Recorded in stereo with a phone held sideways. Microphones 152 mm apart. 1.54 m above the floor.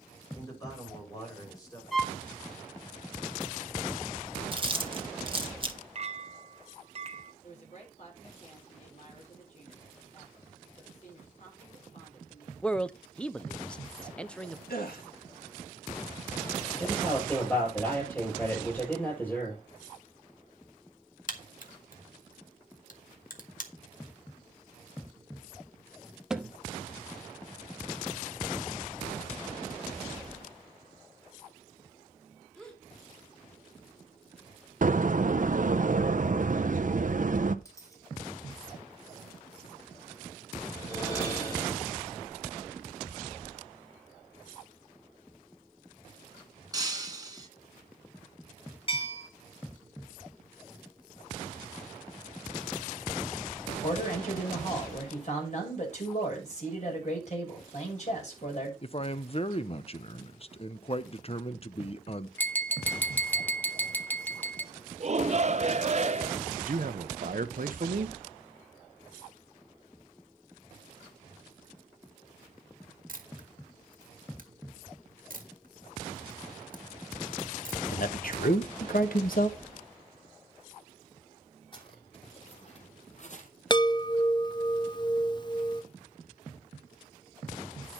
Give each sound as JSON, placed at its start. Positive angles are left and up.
{"t": 0.3, "sound": "a man speaking", "side_deg": 25, "distance_m": 7.0}
{"t": 1.9, "sound": "a violin", "side_deg": 0, "distance_m": 0.8}
{"t": 4.5, "sound": "chewing", "side_deg": -35, "distance_m": 1.5}
{"t": 6.0, "sound": "a clink", "side_deg": -45, "distance_m": 0.7}
{"t": 7.4, "sound": "a woman speaking", "side_deg": 50, "distance_m": 6.0}
{"t": 12.6, "sound": "a man speaking", "side_deg": 5, "distance_m": 0.7}
{"t": 14.7, "sound": "a gasp", "side_deg": 80, "distance_m": 2.5}
{"t": 16.8, "sound": "a man speaking", "side_deg": 15, "distance_m": 7.5}
{"t": 21.3, "sound": "a crack", "side_deg": 65, "distance_m": 1.5}
{"t": 26.3, "sound": "a thud", "side_deg": -5, "distance_m": 0.8}
{"t": 32.5, "sound": "a gasp", "side_deg": 5, "distance_m": 3.0}
{"t": 34.8, "sound": "a door slam", "side_deg": -60, "distance_m": 0.7}
{"t": 37.6, "sound": "a dropped coin", "side_deg": 20, "distance_m": 3.5}
{"t": 40.8, "sound": "a whoosh", "side_deg": 25, "distance_m": 3.5}
{"t": 46.7, "sound": "breaking glass", "side_deg": -25, "distance_m": 1.7}
{"t": 48.9, "sound": "a bell", "side_deg": 40, "distance_m": 2.5}
{"t": 53.7, "sound": "a man speaking", "side_deg": 50, "distance_m": 6.5}
{"t": 58.8, "sound": "a man speaking", "side_deg": 40, "distance_m": 0.6}
{"t": 62.4, "sound": "tapping", "side_deg": 10, "distance_m": 0.8}
{"t": 65.0, "sound": "a shout", "side_deg": -50, "distance_m": 0.8}
{"t": 66.6, "sound": "a man speaking", "side_deg": -65, "distance_m": 0.8}
{"t": 73.1, "sound": "a camera shutter", "side_deg": -65, "distance_m": 1.9}
{"t": 77.9, "sound": "a man speaking", "side_deg": 70, "distance_m": 1.2}
{"t": 81.7, "sound": "footsteps", "side_deg": 35, "distance_m": 3.5}
{"t": 83.7, "sound": "a chime", "side_deg": 30, "distance_m": 0.6}